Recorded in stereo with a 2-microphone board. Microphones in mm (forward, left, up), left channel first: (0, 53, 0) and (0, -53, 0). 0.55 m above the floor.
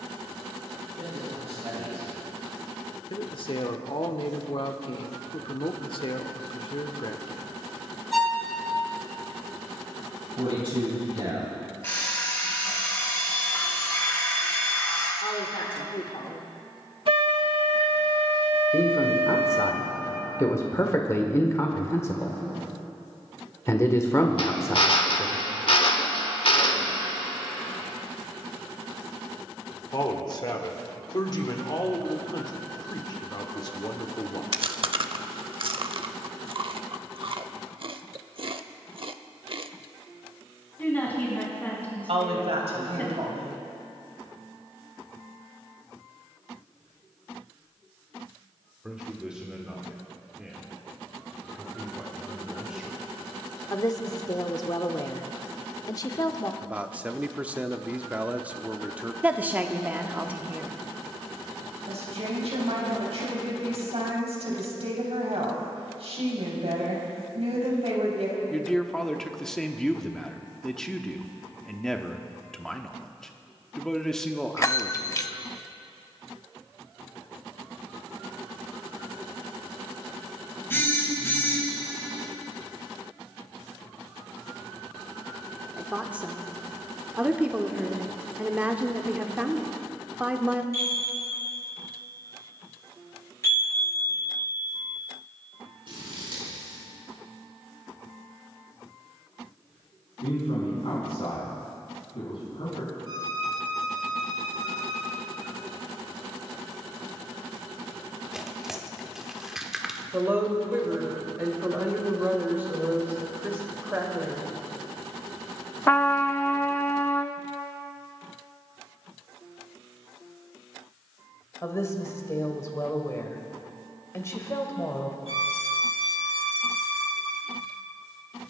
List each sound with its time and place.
0.9 s a man speaking: 75° right (ahead or behind), 6 m
3.1 s a man speaking: 55° left (ahead or behind), 1.1 m
8.1 s a violin: centre (ahead or behind), 3 m
10.4 s a man speaking: 55° right (ahead or behind), 3.5 m
11.8 s an alarm clock: 25° left (ahead or behind), 6 m
15.2 s a woman speaking: 45° left (ahead or behind), 1.3 m
17.1 s a flute: 55° right (ahead or behind), 0.9 m
18.7 s a man speaking: 25° left (ahead or behind), 1.5 m
24.4 s a drill: 60° left (ahead or behind), 1.4 m
29.9 s a man speaking: 40° left (ahead or behind), 1.6 m
34.5 s chewing: 55° right (ahead or behind), 0.6 m
40.8 s a woman speaking: 15° left (ahead or behind), 5 m
42.1 s a woman speaking: 70° right (ahead or behind), 3 m
48.8 s a man speaking: 10° right (ahead or behind), 1.7 m
53.7 s a woman speaking: 35° left (ahead or behind), 1.0 m
56.6 s a man speaking: 15° right (ahead or behind), 0.7 m
59.2 s a woman speaking: 15° right (ahead or behind), 1.0 m
61.9 s a woman speaking: 75° right (ahead or behind), 3.5 m
68.5 s a man speaking: 5° left (ahead or behind), 0.9 m
74.6 s a bell: 30° left (ahead or behind), 0.6 m
80.7 s a phone buzzing: 20° left (ahead or behind), 4 m
85.8 s a woman speaking: 15° right (ahead or behind), 1.0 m
90.7 s a chime: 30° left (ahead or behind), 6 m
95.9 s scissors: 55° right (ahead or behind), 6.5 m
100.2 s a man speaking: 55° left (ahead or behind), 6.5 m
103.1 s a violin: 45° right (ahead or behind), 4.5 m
108.3 s tearing paper: 5° right (ahead or behind), 1.3 m
110.1 s a woman speaking: 20° right (ahead or behind), 2.5 m
115.9 s a trumpet: 20° left (ahead or behind), 0.7 m
121.6 s a woman speaking: 25° left (ahead or behind), 1.9 m
125.3 s a violin: 80° left, 6.5 m